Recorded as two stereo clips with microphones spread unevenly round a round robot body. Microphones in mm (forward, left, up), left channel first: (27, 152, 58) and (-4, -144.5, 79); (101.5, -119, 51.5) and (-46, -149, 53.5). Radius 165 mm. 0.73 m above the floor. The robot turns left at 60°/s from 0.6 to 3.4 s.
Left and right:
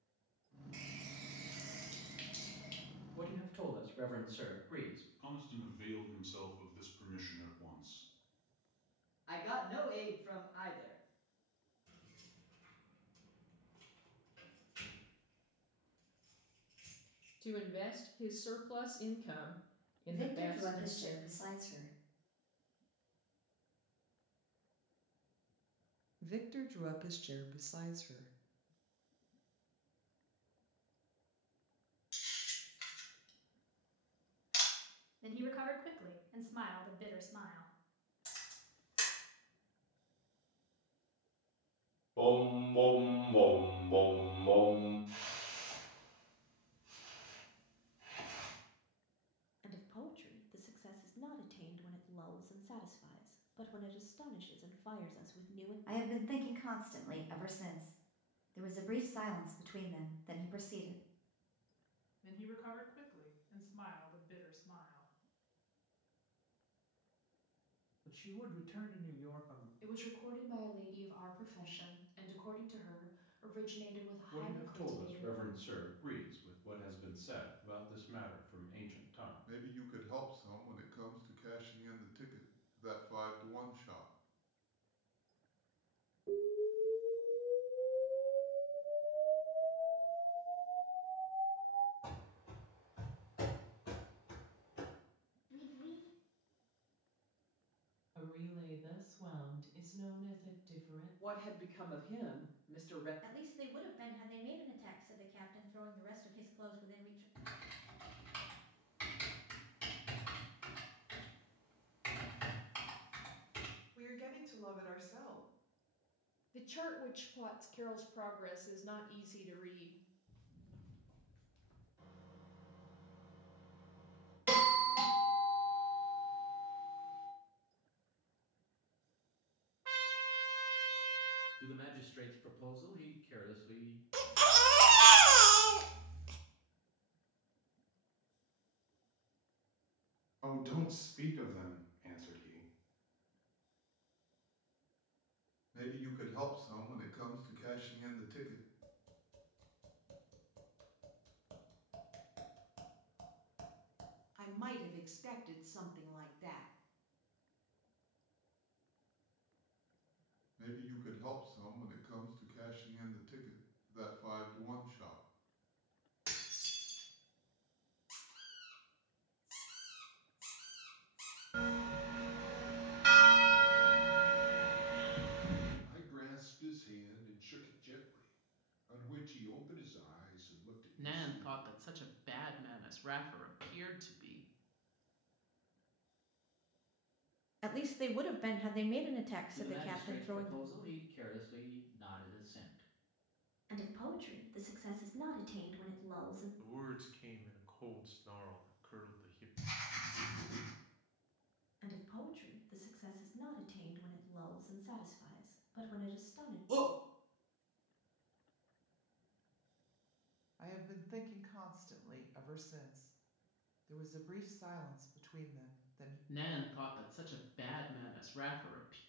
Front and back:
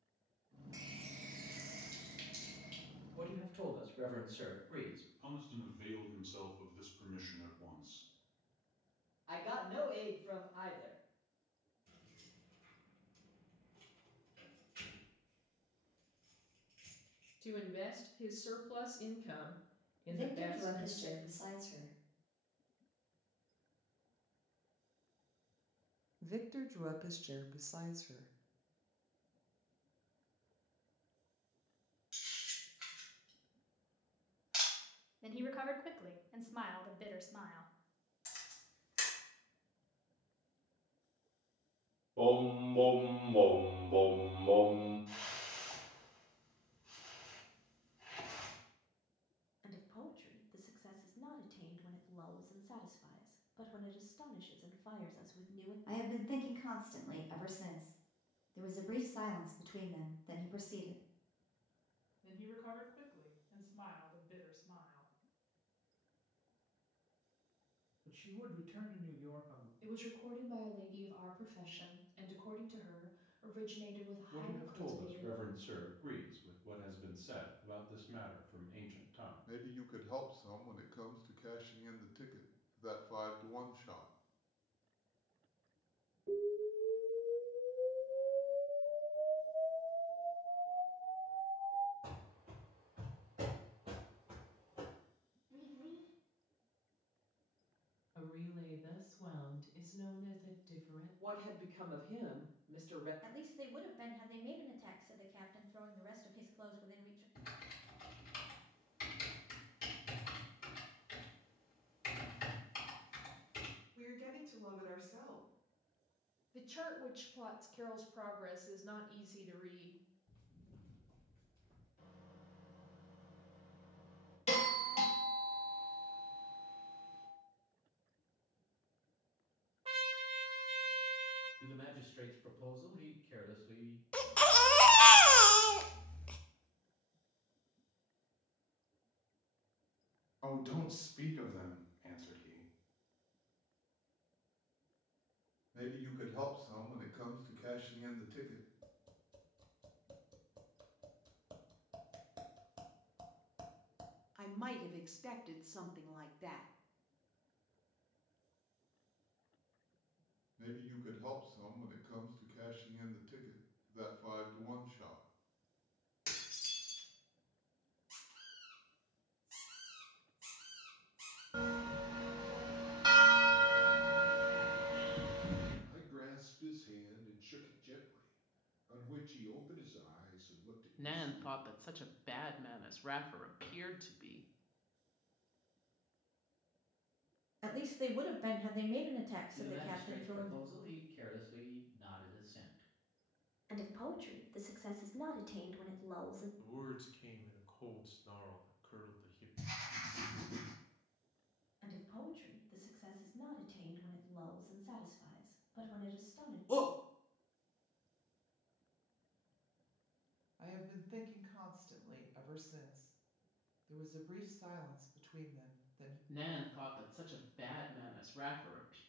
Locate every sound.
0.7 s a running tap: 95° right, 0.5 m; by 2.8 s 140° left, 0.5 m
3.1 s a man speaking: 170° right, 2 m; by 5.1 s 175° left, 2 m
5.2 s a man speaking: 135° left, 2 m
9.3 s a man speaking: 130° left, 2 m
11.9 s keys jangling: 175° right, 1.5 m
17.4 s a woman speaking: 20° left, 0.6 m
20.1 s a woman speaking: 140° left, 2 m
26.2 s a woman speaking: 115° right, 0.5 m
32.1 s a camera shutter: 110° left, 0.5 m
35.2 s a woman speaking: 85° right, 1.0 m
38.2 s a camera shutter: 10° left, 1.1 m
42.2 s singing: 145° left, 1.7 m
45.1 s a whoosh: 75° right, 1.0 m
49.6 s a woman speaking: 40° left, 0.6 m
55.9 s a woman speaking: 10° left, 1.1 m
62.2 s a woman speaking: 55° left, 1.1 m
68.0 s a man speaking: 155° left, 1.0 m
69.8 s a woman speaking: 140° left, 1.6 m
74.3 s a man speaking: 155° left, 1.8 m
79.5 s a man speaking: 50° right, 0.9 m
86.3 s an explosion: 165° right, 1.4 m
92.0 s running footsteps: 155° left, 1.8 m; by 94.9 s 60° left, 0.8 m
95.5 s a child speaking: 125° left, 0.7 m
98.2 s a woman speaking: 25° right, 1.9 m
101.2 s a woman speaking: 160° left, 2 m
103.2 s a woman speaking: 115° right, 0.9 m
107.3 s typing on a keyboard: straight ahead, 1.8 m
114.0 s a woman speaking: 175° left, 2.5 m
116.5 s a woman speaking: 100° left, 0.7 m
120.3 s footsteps: 5° left, 2.0 m; by 121.9 s 120° left, 1.0 m
122.0 s a microwave: 15° right, 1.5 m
124.5 s a doorbell: 10° right, 1.3 m
129.8 s a trumpet: 120° right, 1.0 m
131.6 s a man speaking: 130° left, 2 m
134.1 s a baby crying: 65° right, 0.5 m
140.4 s a man speaking: 35° right, 1.5 m
145.7 s a man speaking: 145° left, 2 m
148.8 s tapping: 110° right, 0.7 m
154.3 s a woman speaking: 85° right, 0.8 m
160.6 s a man speaking: 150° right, 1.4 m
166.3 s dishes clattering: 10° right, 1.2 m
168.1 s a squeak: 145° left, 1.1 m
171.5 s a bell: 125° right, 0.9 m
175.8 s a man speaking: 145° left, 1.3 m
181.0 s a woman speaking: 65° right, 0.7 m
183.6 s a drawer: 5° right, 1.4 m
187.6 s a woman speaking: 165° left, 0.5 m
189.6 s a man speaking: 130° left, 2 m
193.7 s a woman speaking: 55° right, 1.6 m
196.6 s a man speaking: 5° right, 0.8 m
199.6 s writing: 140° left, 1.2 m
201.8 s a woman speaking: 65° left, 1.1 m
206.7 s a shout: 65° right, 1.0 m
210.6 s a woman speaking: 175° right, 0.8 m
216.3 s a woman speaking: 110° left, 0.6 m